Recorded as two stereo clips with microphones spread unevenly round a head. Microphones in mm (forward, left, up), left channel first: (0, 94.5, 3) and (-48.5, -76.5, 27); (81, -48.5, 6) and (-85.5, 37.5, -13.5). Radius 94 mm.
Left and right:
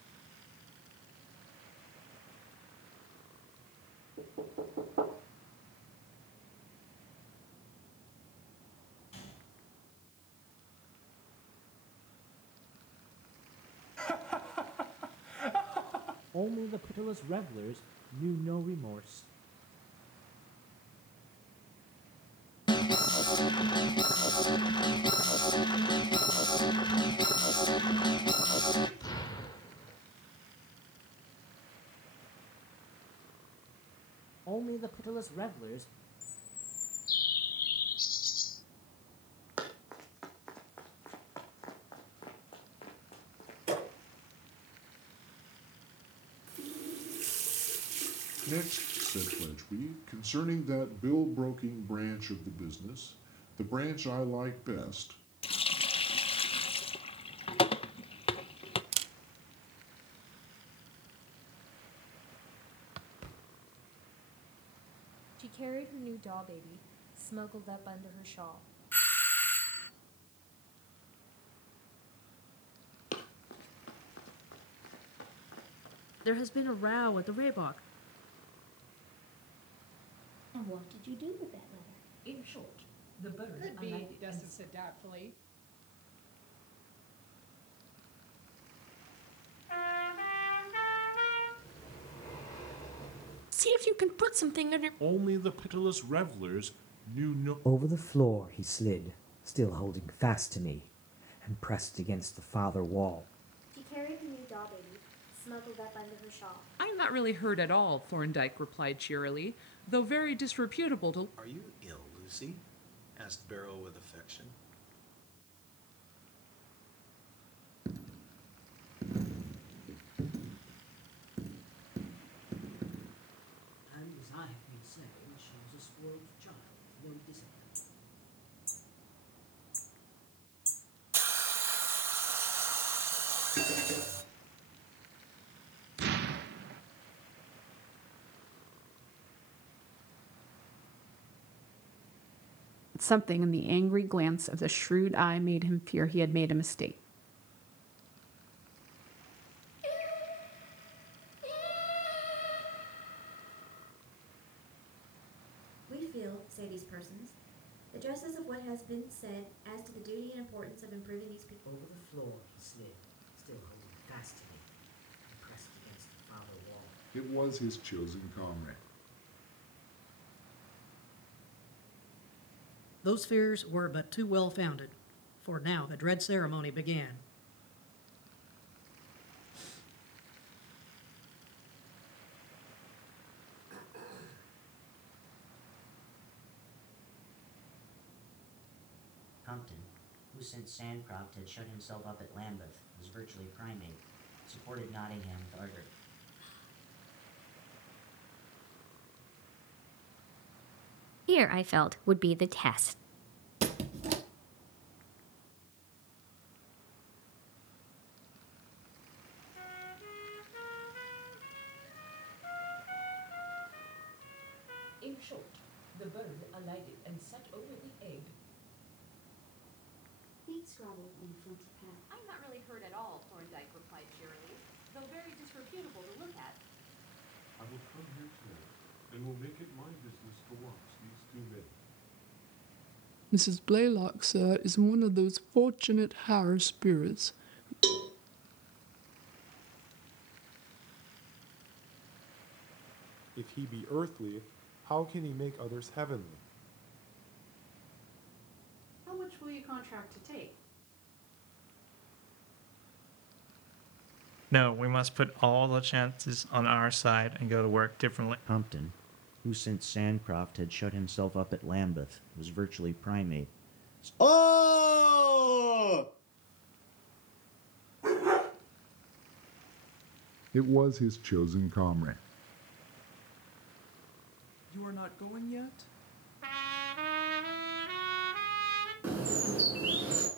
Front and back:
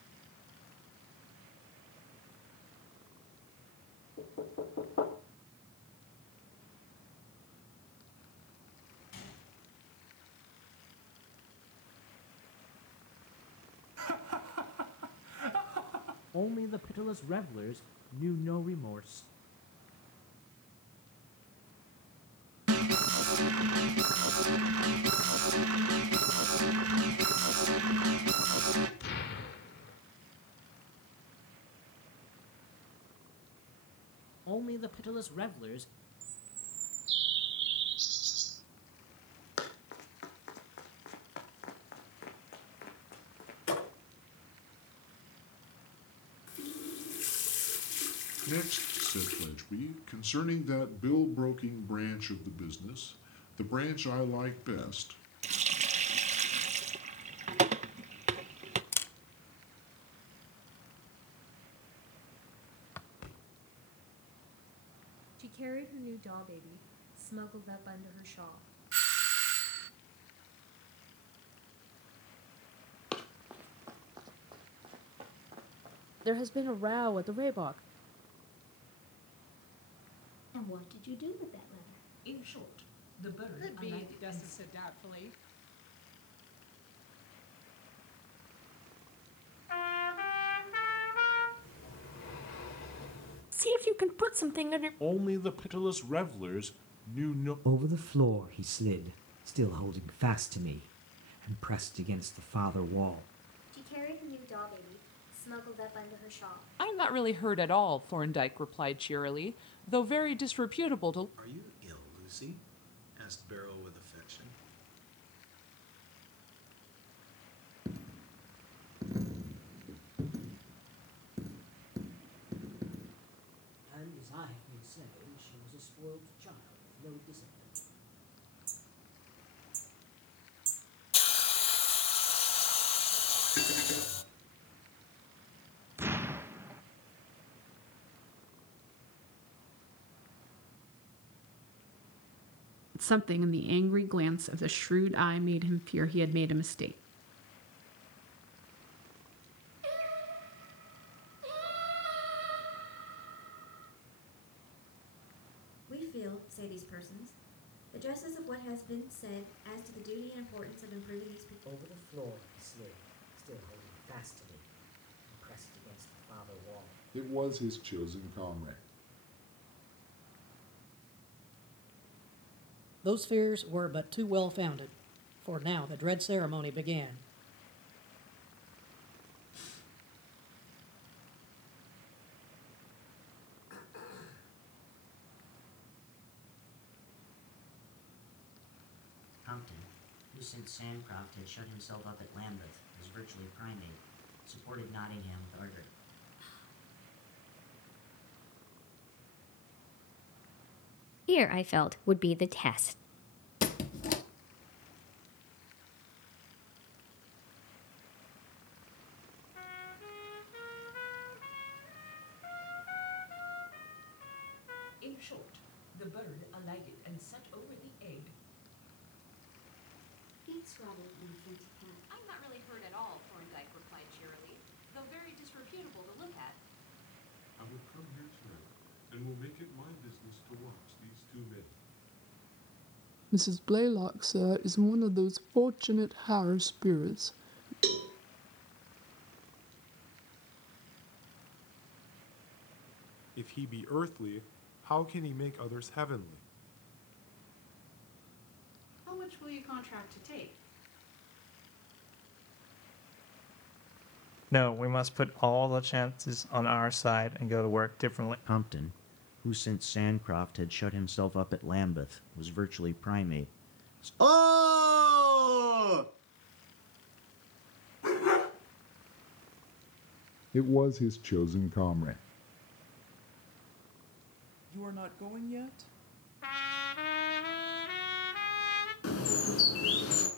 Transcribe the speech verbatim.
Only the pitiless revelers knew no remorse. Only the pitiless revelers. Next, said Fledgeby, concerning that bill-broking branch of the business, the branch I like best. She carried her new doll baby, smuggled up under her shawl. There has been a row at the Raybok. And what did you do with that letter? In short, the bird could be, Dustin said doubtfully. See if you can put something under. Only the pitiless revelers knew no. Over the floor he slid, still holding fast to me, and pressed against the farther wall. She carried her new doll baby, smuggled up under her shawl. I'm not really hurt at all, Thorndyke replied cheerily, though very disreputable to... Are you ill, Lucy? Asked Beryl with affection. And as I have been saying, she was a spoiled child with no discipline. Something in the angry glance of the shrewd eye made him fear he had made a mistake. We feel, say these persons, the justice of what has been said as to the duty and importance of improving these people. Over the floor he slid, still holding fast to me, and pressed against the farther wall. It was his chosen comrade. Those fears were but too well founded, for now the dread ceremony began. Compton, who since Sandcroft had shut himself up at Lambeth, was virtually primate, supported Nottingham with ardor. Here, I felt, would be the test. In short, the bird alighted and sat over the egg. Feet scrattled in front of him. I'm not really hurt at all, Thorndyke replied cheerily, though very disreputable to look at. I will come here tonight, and will make it my business to watch these two men. Missus Blaylock, sir, is one of those fortunate higher spirits. If he be earthly, how can he make others heavenly? How much will you contract to take? No, we must put all the chances on our side and go to work differently. Compton, who since Sandcroft had shut himself up at Lambeth, was virtually primate. Oh! It was his chosen comrade. You are not going yet?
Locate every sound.
4.2 s knocking: 60° right, 4.5 m
9.1 s a gunshot: 10° left, 4.5 m
14.0 s laughter: 160° left, 2.5 m
16.3 s a man speaking: 50° right, 1.0 m
22.7 s an alarm: 140° left, 1.8 m
29.0 s an explosion: straight ahead, 2 m
34.5 s a man speaking: straight ahead, 1.8 m
36.2 s a bird: 120° left, 0.5 m
39.6 s running footsteps: 30° right, 3 m; by 43.6 s 15° left, 4.5 m
43.7 s a thud: 45° right, 9.5 m
46.5 s a running tap: 50° right, 3 m
48.5 s a man speaking: 35° right, 2 m
55.4 s a running tap: 120° left, 0.6 m
58.9 s a camera shutter: 90° right, 0.6 m
63.2 s a splash: 50° right, 6 m
65.4 s a woman speaking: 170° right, 2.5 m
68.9 s a doorbell: 150° left, 0.6 m
73.1 s running footsteps: 45° left, 1.7 m; by 77.2 s 95° left, 6.5 m
76.2 s a woman speaking: 80° left, 0.8 m
80.5 s a woman speaking: 45° right, 3.5 m
82.2 s a woman speaking: 5° right, 10 m
83.6 s a woman speaking: 50° right, 2.5 m
89.7 s a trumpet: 15° left, 5.5 m
91.6 s breathing: straight ahead, 6 m
93.5 s a woman speaking: 125° right, 1.0 m
95.0 s a man speaking: 115° right, 1.8 m
97.7 s a man speaking: 150° left, 0.9 m
103.7 s a woman speaking: 5° right, 6 m
106.8 s a woman speaking: 40° left, 0.7 m
111.4 s a man speaking: 170° left, 3.5 m
117.8 s a dropped coin: 140° right, 1.6 m
123.9 s a man speaking: 90° left, 4.5 m
127.8 s hammering: 160° left, 4 m
131.1 s a hiss: 45° right, 0.8 m
133.6 s a bell: 55° right, 9 m
136.0 s an explosion: 125° right, 1.1 m
142.9 s a woman speaking: straight behind, 0.9 m
149.8 s singing: 125° left, 3.5 m
155.9 s a woman speaking: 60° right, 6.5 m
161.7 s a man speaking: 80° left, 4.5 m
167.1 s a man speaking: 90° left, 3 m
173.0 s a man speaking: 85° left, 1.1 m
179.5 s breathing: 20° right, 9.5 m
183.7 s throat clearing: 50° right, 5.5 m
189.4 s a man speaking: 20° right, 7.5 m
196.4 s whispering: 20° left, 5.5 m
201.3 s a woman speaking: 80° right, 0.6 m
203.6 s a squeak: 60° right, 1.4 m
209.5 s a trumpet: 20° left, 5 m
215.0 s a woman speaking: 35° right, 8.5 m
220.5 s a woman speaking: straight ahead, 6 m
222.1 s a woman speaking: 25° right, 4.5 m
227.6 s a man speaking: 5° right, 8 m
233.3 s a woman speaking: 135° right, 0.6 m
237.8 s a cowbell: 165° right, 3 m
243.4 s a man speaking: 35° right, 1.2 m
249.1 s a woman speaking: 30° right, 5.5 m
254.5 s a man speaking: 100° right, 0.7 m
258.5 s a man speaking: 55° right, 0.6 m
264.2 s a shout: 120° left, 1.1 m
268.0 s a dog barking: 30° right, 7.5 m
270.5 s a man speaking: 85° right, 0.6 m
274.7 s a woman speaking: 100° left, 2 m
276.4 s a trumpet: 65° right, 2.5 m
279.0 s a bird: 25° right, 5.5 m